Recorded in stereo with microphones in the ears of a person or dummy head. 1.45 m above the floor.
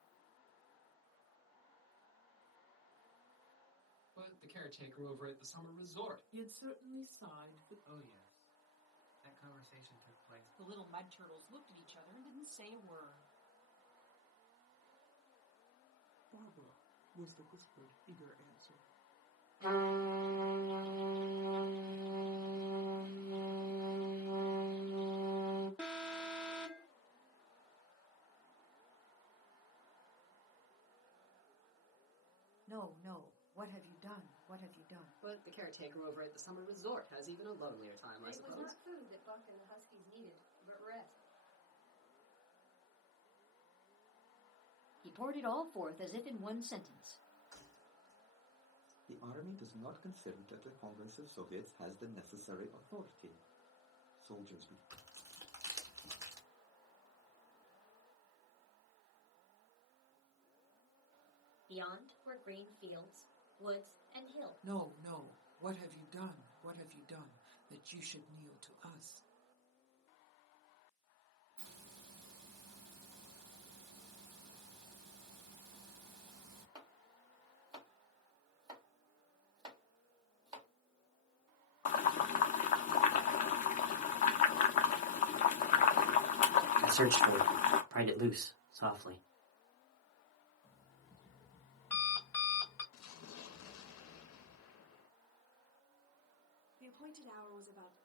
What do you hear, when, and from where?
4.2 s a man speaking: 80° right, 2 m
6.3 s a woman speaking: 65° right (ahead or behind), 1.3 m
7.8 s a man speaking: 80° right, 2 m
10.6 s a woman speaking: 30° right (ahead or behind), 0.6 m
16.3 s a woman speaking: 80° right, 1.3 m
19.6 s a trumpet: 30° right (ahead or behind), 2 m
25.8 s an alarm: 5° right (ahead or behind), 0.6 m
32.7 s a woman speaking: 15° right (ahead or behind), 0.6 m
35.2 s a man speaking: 70° right (ahead or behind), 1.1 m
38.2 s a woman speaking: 75° right (ahead or behind), 1.4 m
45.0 s a woman speaking: 5° right (ahead or behind), 0.7 m
47.5 s keys jangling: 60° right (ahead or behind), 1.8 m
49.1 s a man speaking: 30° right (ahead or behind), 0.6 m
54.9 s tearing paper: 15° right (ahead or behind), 0.9 m
61.7 s a woman speaking: 80° right, 1.7 m
64.6 s a woman speaking: 55° right (ahead or behind), 0.7 m
71.6 s a hiss: 70° right (ahead or behind), 1.1 m
76.8 s chopping: 25° right (ahead or behind), 0.7 m
81.8 s boiling: 45° left (ahead or behind), 0.6 m
86.8 s a man speaking: 80° right, 1.0 m
90.6 s an alarm clock: 10° left (ahead or behind), 1.0 m
92.9 s an explosion: 85° left, 0.6 m
96.8 s a woman speaking: 50° right (ahead or behind), 1.2 m